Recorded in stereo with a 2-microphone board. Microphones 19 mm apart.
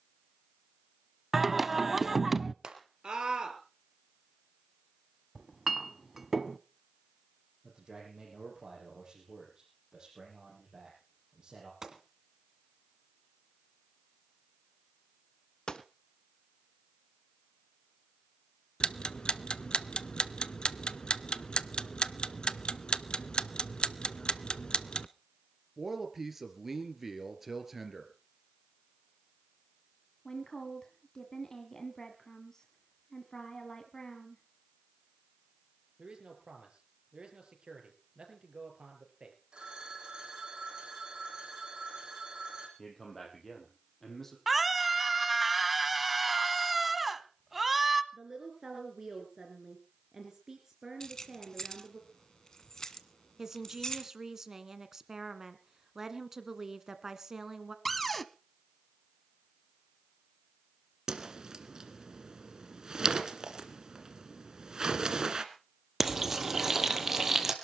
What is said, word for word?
Ah! But the dragon made no reply to the horse's words, but sprang on his back and set off. Boil a piece of lean veal till tender. When cold, dip in egg and breadcrumbs and fry a light brown. There is no promise. There is no security. Nothing to go upon but faith. He had come back again, and Missus The little fellow wheeled suddenly, and his feet spurned the sand around the book. His ingenious reasoning and experiment led him to believe that by sailing what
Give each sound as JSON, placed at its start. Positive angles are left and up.
{"t": 1.3, "sound": "singing", "side_deg": -15, "distance_m": 0.5}
{"t": 2.6, "sound": "a scream", "side_deg": -55, "distance_m": 3.5}
{"t": 5.3, "sound": "a clink", "side_deg": -15, "distance_m": 0.7}
{"t": 7.6, "sound": "a man speaking", "side_deg": -35, "distance_m": 7.0}
{"t": 11.8, "sound": "a gunshot", "side_deg": -25, "distance_m": 2.0}
{"t": 15.7, "sound": "a gunshot", "side_deg": 55, "distance_m": 1.0}
{"t": 18.8, "sound": "ticking", "side_deg": 65, "distance_m": 0.5}
{"t": 25.8, "sound": "a man speaking", "side_deg": -15, "distance_m": 3.0}
{"t": 30.2, "sound": "a woman speaking", "side_deg": 35, "distance_m": 1.8}
{"t": 36.0, "sound": "a man speaking", "side_deg": -70, "distance_m": 5.0}
{"t": 39.5, "sound": "a phone ringing", "side_deg": -70, "distance_m": 5.0}
{"t": 42.8, "sound": "a man speaking", "side_deg": 20, "distance_m": 6.0}
{"t": 44.5, "sound": "a scream", "side_deg": -5, "distance_m": 1.2}
{"t": 48.1, "sound": "a woman speaking", "side_deg": -30, "distance_m": 3.5}
{"t": 51.0, "sound": "keys jangling", "side_deg": 40, "distance_m": 1.4}
{"t": 53.4, "sound": "a woman speaking", "side_deg": -30, "distance_m": 1.5}
{"t": 57.9, "sound": "a cupboard door", "side_deg": 10, "distance_m": 0.7}
{"t": 61.1, "sound": "a whoosh", "side_deg": -40, "distance_m": 1.7}
{"t": 66.0, "sound": "frying", "side_deg": -25, "distance_m": 1.8}